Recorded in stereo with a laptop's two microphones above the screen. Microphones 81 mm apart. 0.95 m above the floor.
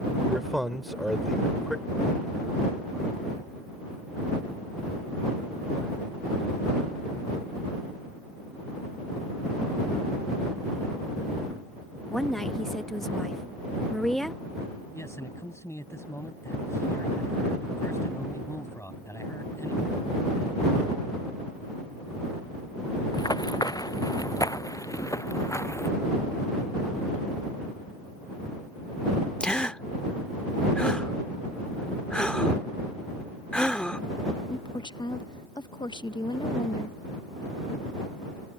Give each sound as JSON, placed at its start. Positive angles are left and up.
{"t": 0.3, "sound": "a man speaking", "side_deg": 0}
{"t": 12.1, "sound": "a woman speaking", "side_deg": 5}
{"t": 14.9, "sound": "a man speaking", "side_deg": 35}
{"t": 23.1, "sound": "running footsteps", "side_deg": 55}
{"t": 29.4, "sound": "a gasp", "side_deg": 10}
{"t": 34.5, "sound": "a woman speaking", "side_deg": 65}